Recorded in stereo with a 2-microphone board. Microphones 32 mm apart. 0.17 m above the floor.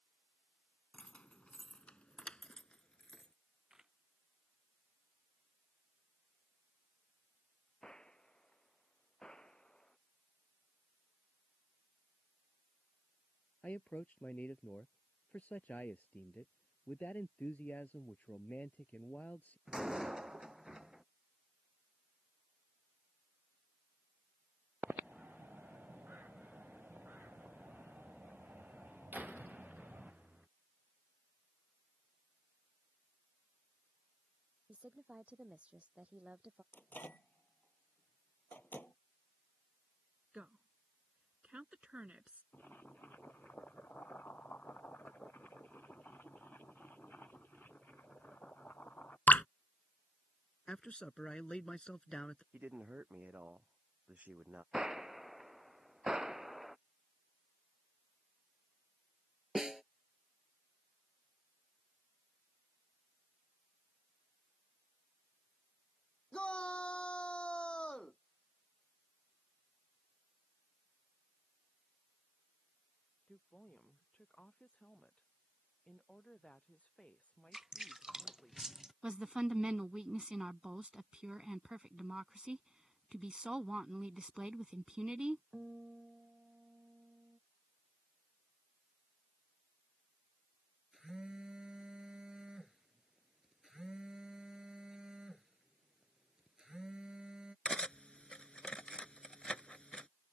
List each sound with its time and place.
0.9 s keys jangling: 45° left (ahead or behind); by 3.3 s 25° left (ahead or behind)
3.7 s a camera shutter: 15° right (ahead or behind)
7.8 s a gunshot: 20° left (ahead or behind)
13.6 s a man speaking: 55° left (ahead or behind)
19.7 s a door slam: 25° right (ahead or behind)
24.8 s breathing: 85° right
29.1 s a door slam: 70° right (ahead or behind)
34.7 s a woman speaking: 45° right (ahead or behind)
36.7 s a microwave: 70° left (ahead or behind)
40.3 s a woman speaking: 45° right (ahead or behind)
42.5 s boiling: 75° left (ahead or behind)
49.3 s dripping: 60° left (ahead or behind)
50.7 s a man speaking: 30° left (ahead or behind)
52.5 s a man speaking: 60° right (ahead or behind)
54.7 s a gunshot: 30° right (ahead or behind)
59.5 s a snare drum: 30° right (ahead or behind)
66.3 s a shout: 35° left (ahead or behind)
73.3 s a woman speaking: 40° left (ahead or behind)
77.5 s dripping: 15° right (ahead or behind)
79.0 s a woman speaking: 30° right (ahead or behind)
85.5 s a guitar: 35° right (ahead or behind)
90.9 s a phone buzzing: 30° right (ahead or behind)
97.7 s cutlery clinking: 40° left (ahead or behind)